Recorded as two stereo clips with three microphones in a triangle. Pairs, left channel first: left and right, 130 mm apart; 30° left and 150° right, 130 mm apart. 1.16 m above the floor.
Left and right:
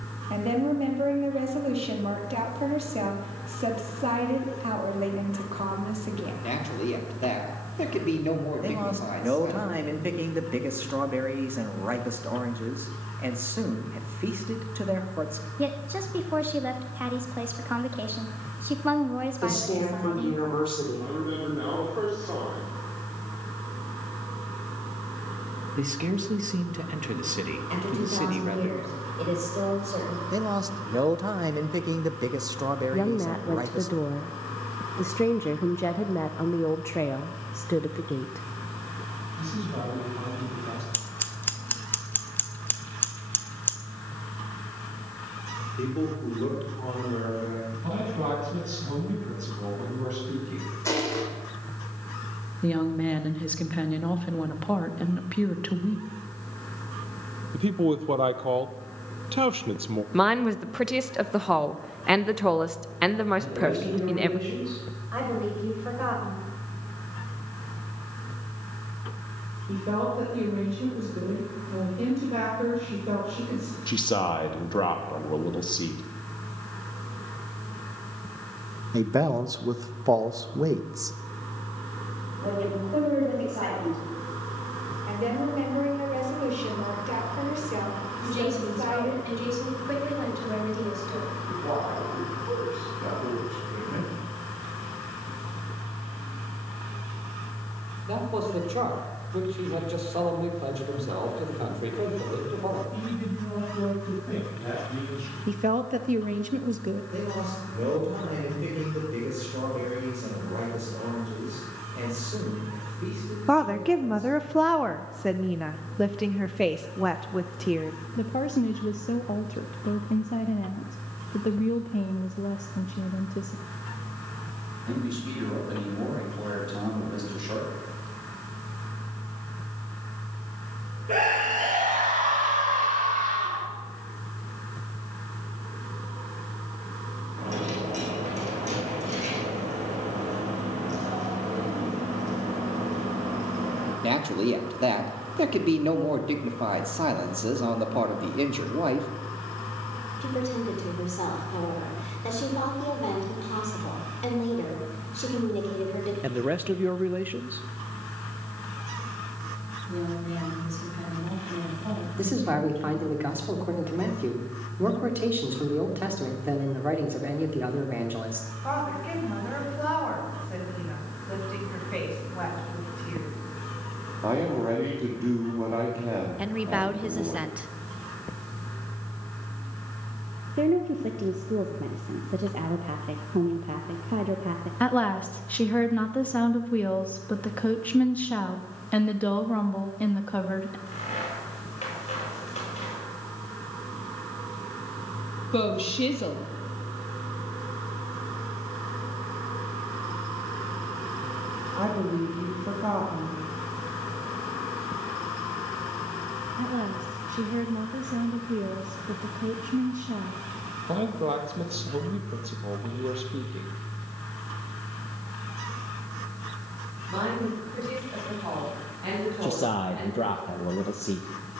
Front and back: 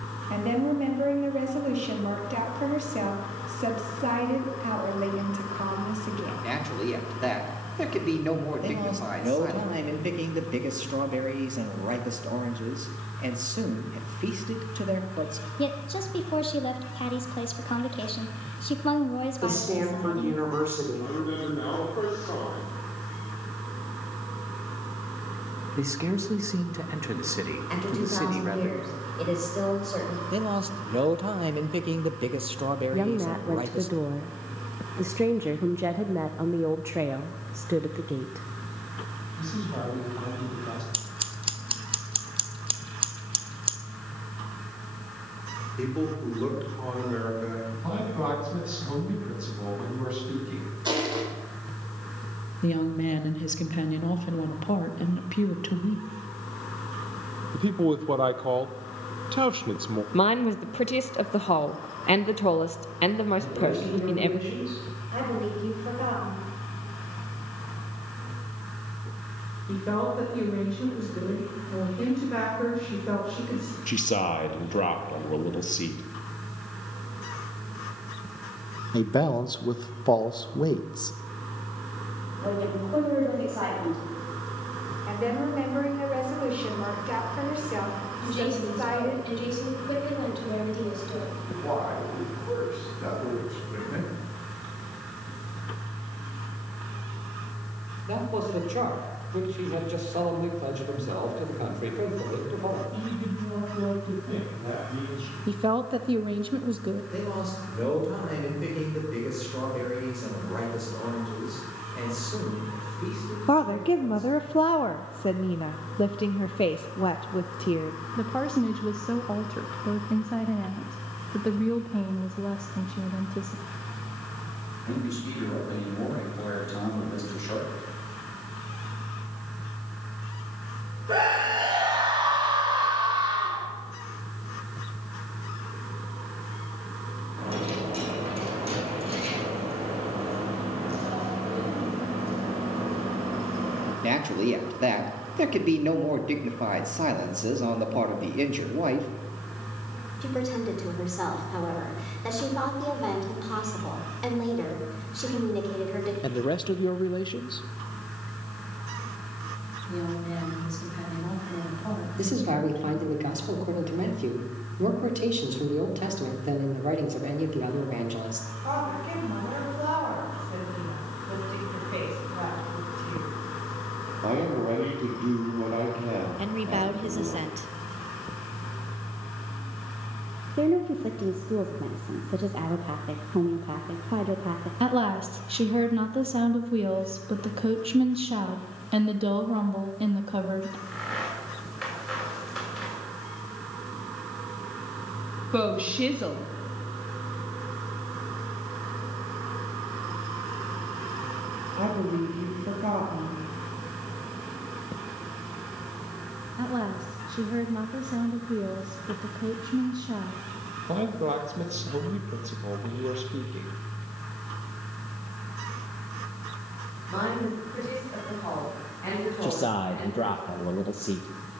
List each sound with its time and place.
0.3 s a woman speaking: 130° right, 3 m
6.4 s a man speaking: 115° left, 3 m
8.6 s a man speaking: 165° right, 1.8 m
15.6 s a woman speaking: 15° right, 1.6 m
19.4 s a woman speaking: 140° left, 3 m
21.0 s a man speaking: 30° right, 4 m
25.8 s a man speaking: 80° right, 1.4 m
27.7 s a woman speaking: 60° right, 5 m
30.3 s a man speaking: 140° right, 0.9 m
32.9 s a woman speaking: 150° left, 0.6 m
39.4 s a man speaking: 55° right, 7.5 m
40.9 s scissors: 165° left, 0.7 m
45.8 s a man speaking: 120° left, 5 m
47.7 s a man speaking: 70° right, 9 m
50.9 s crushing: 155° left, 3.5 m
52.6 s a woman speaking: 10° left, 1.3 m
57.5 s a man speaking: 115° right, 0.8 m
60.1 s a woman speaking: 5° right, 0.8 m
63.4 s a man speaking: 30° right, 5.5 m
65.1 s a woman speaking: 165° right, 6 m
69.7 s a woman speaking: 55° right, 5 m
73.9 s a man speaking: 35° left, 1.8 m
78.9 s a man speaking: 30° right, 0.7 m
82.4 s a woman speaking: 85° right, 6 m
85.1 s a woman speaking: 70° right, 4 m
88.2 s a woman speaking: 25° right, 6 m
91.5 s a man speaking: 65° right, 8 m
98.1 s a man speaking: 130° right, 3 m
102.9 s a man speaking: 170° left, 6.5 m
105.5 s a woman speaking: 100° right, 1.3 m
107.1 s a man speaking: 60° right, 4.5 m
113.5 s a woman speaking: straight ahead, 0.6 m
118.2 s a woman speaking: 110° left, 0.7 m
124.9 s a man speaking: 35° right, 8.5 m
131.1 s a scream: 95° right, 2 m
137.4 s a dropped coin: 110° right, 4.5 m
144.0 s a man speaking: 135° right, 1.8 m
150.2 s a woman speaking: 120° left, 4.5 m
156.2 s a man speaking: 20° right, 0.8 m
159.9 s a woman speaking: 55° right, 7 m
162.2 s a man speaking: 165° right, 3 m
168.6 s a woman speaking: 170° left, 8 m
174.2 s a man speaking: 160° right, 2 m
176.4 s a woman speaking: 170° right, 1.0 m
180.6 s a woman speaking: 105° right, 1.1 m
184.8 s a woman speaking: 170° left, 1.3 m
190.9 s a crack: 120° left, 5 m
195.5 s a woman speaking: 130° left, 2 m
201.8 s a woman speaking: 155° right, 2 m
206.6 s a woman speaking: 90° right, 1.1 m
210.8 s a man speaking: 125° right, 1.7 m
217.1 s a woman speaking: 35° right, 8.5 m
219.4 s a man speaking: 65° left, 1.1 m